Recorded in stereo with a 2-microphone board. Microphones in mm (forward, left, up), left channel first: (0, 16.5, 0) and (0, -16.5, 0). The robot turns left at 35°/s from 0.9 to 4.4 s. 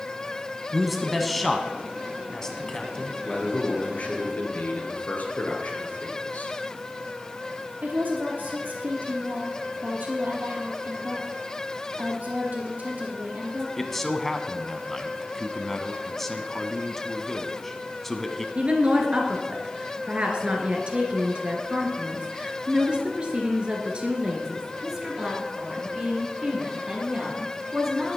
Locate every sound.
0.7 s a man speaking: 5° right (ahead or behind), 1.0 m; by 3.1 s 20° left (ahead or behind), 1.0 m
3.2 s a man speaking: 150° left, 3 m; by 6.5 s 110° left, 3 m
7.8 s a woman speaking: 65° right (ahead or behind), 3.5 m
13.8 s a man speaking: 5° left (ahead or behind), 1.1 m
18.6 s a woman speaking: 35° right (ahead or behind), 2.5 m
24.8 s a woman speaking: 10° right (ahead or behind), 4 m